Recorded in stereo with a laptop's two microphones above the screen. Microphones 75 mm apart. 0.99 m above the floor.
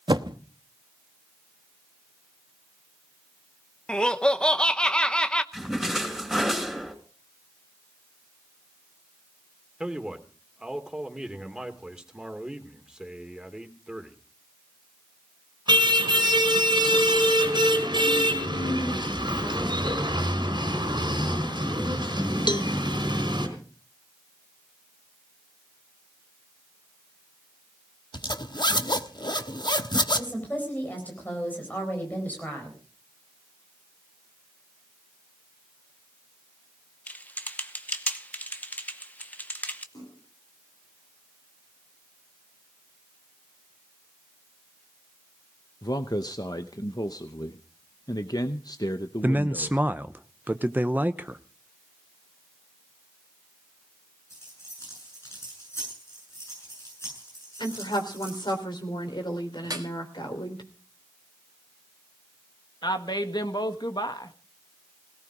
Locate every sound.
0.1 s a whoosh: 80° right, 0.9 m
3.9 s laughter: 10° left (ahead or behind), 0.7 m
5.5 s a splash: centre (ahead or behind), 4 m
9.8 s a man speaking: 10° right (ahead or behind), 2.5 m
15.7 s a car horn: 70° right (ahead or behind), 4 m
22.5 s a cowbell: 75° left (ahead or behind), 0.8 m
28.1 s a zipper: 70° left (ahead or behind), 0.9 m
30.2 s a woman speaking: 20° left (ahead or behind), 4 m
37.1 s typing on a keyboard: 20° left (ahead or behind), 0.9 m
39.9 s a splash: 50° left (ahead or behind), 9.5 m
45.8 s a man speaking: 55° left (ahead or behind), 0.7 m
49.2 s a man speaking: 20° right (ahead or behind), 0.6 m
54.3 s keys jangling: 35° left (ahead or behind), 7.5 m
57.6 s a woman speaking: 75° left (ahead or behind), 3.5 m
59.6 s dripping: 55° right (ahead or behind), 1.7 m
62.8 s a woman speaking: 65° left (ahead or behind), 1.6 m